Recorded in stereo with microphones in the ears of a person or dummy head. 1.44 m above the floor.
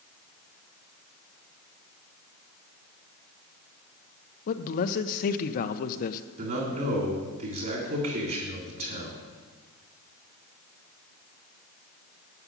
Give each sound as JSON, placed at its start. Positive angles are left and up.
{"t": 4.5, "sound": "a man speaking", "side_deg": 50, "distance_m": 0.6}
{"t": 6.4, "sound": "a man speaking", "side_deg": -50, "distance_m": 3.5}